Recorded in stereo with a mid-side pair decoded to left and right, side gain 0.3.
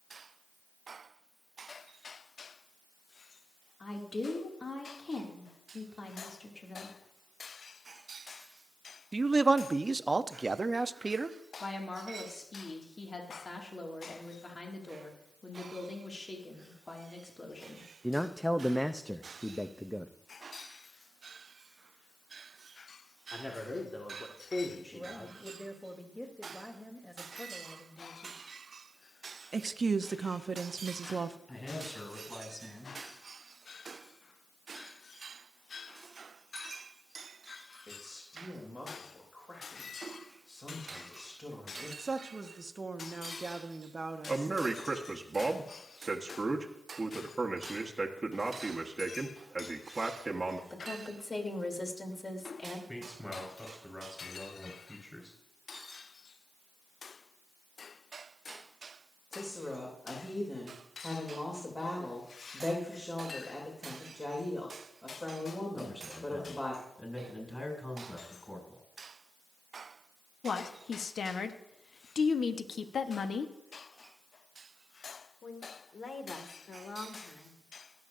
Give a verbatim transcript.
I do, I can, replied Mister Travilla. Do you live on bees altogether? Asked Peter. By a marvelous speed, he had the sash lowered and was behind the door when the building was shaken by an explosion. Do not tell the master, he begged the goat. I never heard, though, of what poison she had. Would therefore be gifted by him as a fertilizing duty. Excuse the confidence, Missus Loft. I have, sir, replied Sam. Its steel muffled were cracking. Sometimes a storm. Such was the storm now gathering about us. A Merry Christmas, Bob, said Scrooge, with an earnestness that could not be mistaken, as he clapped him on the... The compensating resistances and... Faint smile touched the rusty relevant features. Sisera, a heathen, having lost a battle, begged for shelter at the tent of Jael, a friendly woman, but of the Bible. And make an entire conquest of Cornwall. What? He stammered. Do you mean to keep that money? We lay thus for a long time,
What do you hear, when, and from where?
3.8 s a woman speaking: 45° left, 2.5 m
9.1 s a man speaking: 35° right, 0.7 m
11.6 s a woman speaking: 35° left, 2 m
18.0 s a man speaking: 5° left, 0.6 m
23.3 s a man speaking: 40° left, 1.7 m
24.9 s a woman speaking: 20° left, 2.5 m
29.5 s a woman speaking: 50° right, 0.7 m
31.5 s a man speaking: 15° left, 6 m
37.9 s a man speaking: 30° left, 3 m
42.0 s a woman speaking: 40° right, 1.2 m
44.3 s a man speaking: 30° right, 1.2 m
50.7 s a woman speaking: 30° left, 3 m
52.9 s a man speaking: 10° left, 4.5 m
59.3 s a woman speaking: 25° left, 3 m
65.8 s a man speaking: 15° left, 5.5 m
70.4 s a woman speaking: 70° left, 1.0 m
75.4 s a woman speaking: 60° left, 1.9 m